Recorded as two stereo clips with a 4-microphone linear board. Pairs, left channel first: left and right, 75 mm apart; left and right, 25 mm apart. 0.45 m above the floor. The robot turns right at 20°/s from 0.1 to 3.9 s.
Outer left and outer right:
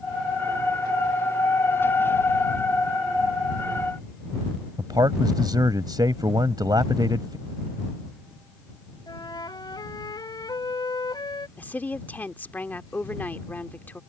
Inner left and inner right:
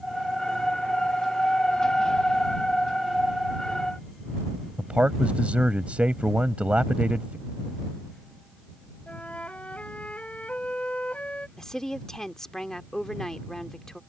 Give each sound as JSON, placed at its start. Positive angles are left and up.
{"t": 4.8, "sound": "a man speaking", "side_deg": -70}
{"t": 9.1, "sound": "a flute", "side_deg": 70}
{"t": 11.6, "sound": "a woman speaking", "side_deg": 25}